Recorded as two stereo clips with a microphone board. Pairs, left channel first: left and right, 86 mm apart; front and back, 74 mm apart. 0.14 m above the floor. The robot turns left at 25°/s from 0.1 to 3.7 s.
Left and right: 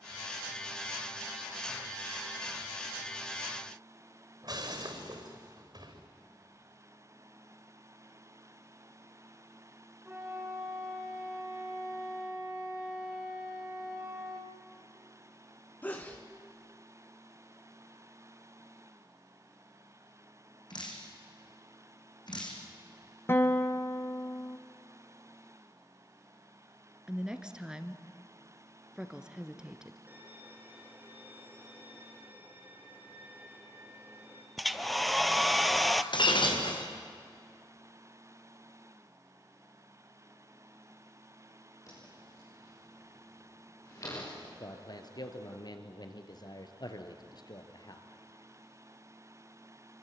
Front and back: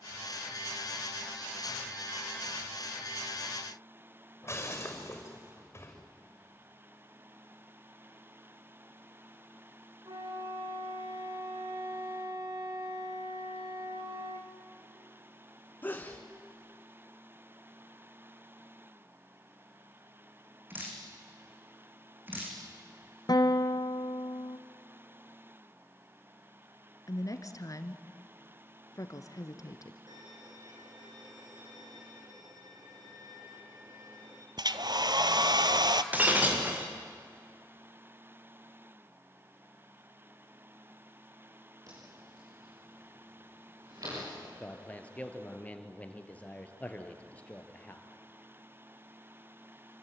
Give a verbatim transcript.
And the next time, Freckles hesitated. God plants guilt among men when he desires utterly to destroy their house.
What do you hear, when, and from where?
4.4 s breaking glass: 55° right, 5.5 m
10.1 s a flute: 155° right, 4.5 m
15.8 s a sneeze: 35° left, 1.4 m
20.7 s dripping: 120° left, 4.5 m
23.3 s a guitar: 30° left, 1.2 m
27.1 s a woman speaking: 10° right, 1.6 m
30.1 s a violin: 160° right, 4.5 m
34.6 s a hair dryer: straight behind, 1.0 m
36.1 s breaking glass: 115° left, 4.5 m
41.9 s a whoosh: 140° left, 9 m
44.6 s a man speaking: 70° left, 2.5 m